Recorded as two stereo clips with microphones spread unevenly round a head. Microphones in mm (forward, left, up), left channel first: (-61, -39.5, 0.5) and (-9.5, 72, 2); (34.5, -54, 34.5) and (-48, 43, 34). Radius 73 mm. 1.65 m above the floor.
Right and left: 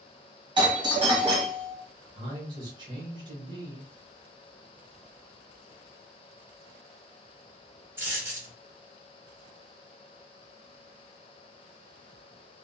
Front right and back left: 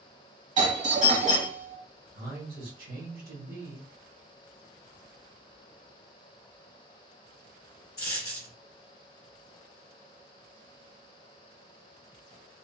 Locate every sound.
0.6 s a doorbell: 110° left, 1.3 m
2.1 s a man speaking: 115° left, 1.1 m
8.0 s a dropped coin: 5° left, 1.5 m